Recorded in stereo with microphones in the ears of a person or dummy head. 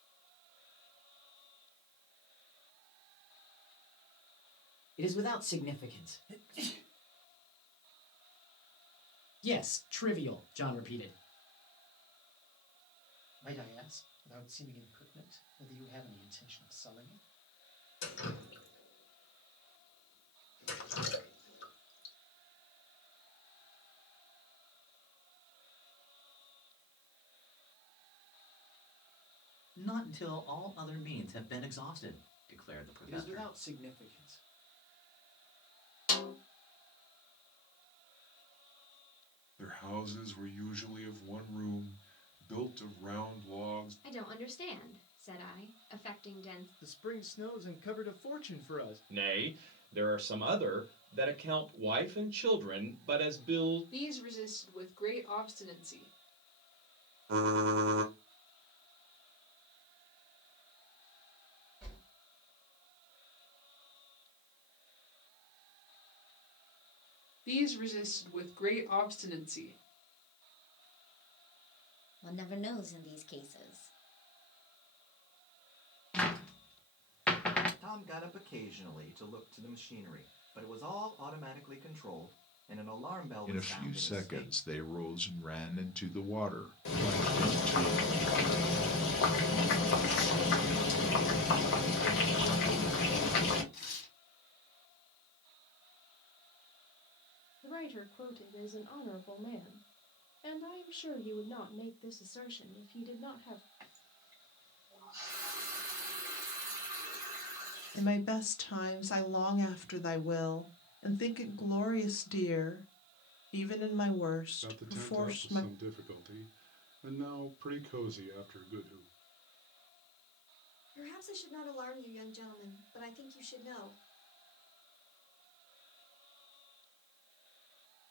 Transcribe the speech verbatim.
It is without significance. Yes, trivial, John repeated. Might I ask, without seeming impertinent, whether you have any intention of selling it? Not until all other means have been exhausted, declared the professor. It is without significance. Their houses were usually of one room, built of round logs. I don't understand, said I, affecting dense. The spring snows uncovered a fortune for us. Nay, there are some other that account wife and children, but as build. These resisted with great obstinacy. These resisted with great obstinacy. One never knows in these cases. Tom got up occasionally to look to the machinery, but it was all automatically controlled, and an alarm bell was sounded. In a few seconds, they rose and ran into the water. The writer quoted is an honorable man, and I am sure he would not make this assertion if he did not have... In my best times I long after thy will, and think it glorious dear, even in my worst. Got the tent up with my... some difficulty, and now pretty cozy after a good hoop. Perhaps I should not alarm you, young gentlemen, but I think you should know.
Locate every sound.
5.0 s a man speaking: 40° left (ahead or behind), 1.2 m
6.3 s a sneeze: 35° right (ahead or behind), 1.6 m
9.4 s a man speaking: 80° left, 1.2 m
13.4 s a man speaking: 5° right (ahead or behind), 1.6 m
18.0 s dripping: 75° left (ahead or behind), 1.2 m
29.8 s a man speaking: 60° left (ahead or behind), 1.1 m
33.1 s a man speaking: 5° right (ahead or behind), 1.3 m
36.1 s a snare drum: 50° left (ahead or behind), 1.2 m
39.6 s a man speaking: 10° left (ahead or behind), 1.2 m
44.0 s a woman speaking: 35° left (ahead or behind), 1.0 m
46.8 s a man speaking: 65° left (ahead or behind), 0.6 m
49.1 s a man speaking: 50° right (ahead or behind), 0.8 m
53.9 s a woman speaking: 30° left (ahead or behind), 1.5 m
57.3 s typing on a keyboard: 70° right (ahead or behind), 0.8 m
61.8 s a whoosh: 5° left (ahead or behind), 1.5 m
67.5 s a woman speaking: 40° left (ahead or behind), 0.9 m
72.2 s a woman speaking: 40° left (ahead or behind), 0.8 m
76.1 s a cupboard door: 5° left (ahead or behind), 0.7 m
77.8 s a man speaking: 10° right (ahead or behind), 1.0 m
83.5 s a man speaking: 10° left (ahead or behind), 0.5 m
86.8 s boiling: 65° left (ahead or behind), 1.2 m
93.7 s tearing paper: 60° left (ahead or behind), 1.6 m
97.6 s a woman speaking: 25° left (ahead or behind), 0.7 m
103.8 s a running tap: 20° right (ahead or behind), 1.6 m
107.9 s a woman speaking: 70° left (ahead or behind), 0.8 m
114.6 s a man speaking: 55° right (ahead or behind), 0.7 m
121.0 s a woman speaking: 55° left (ahead or behind), 1.4 m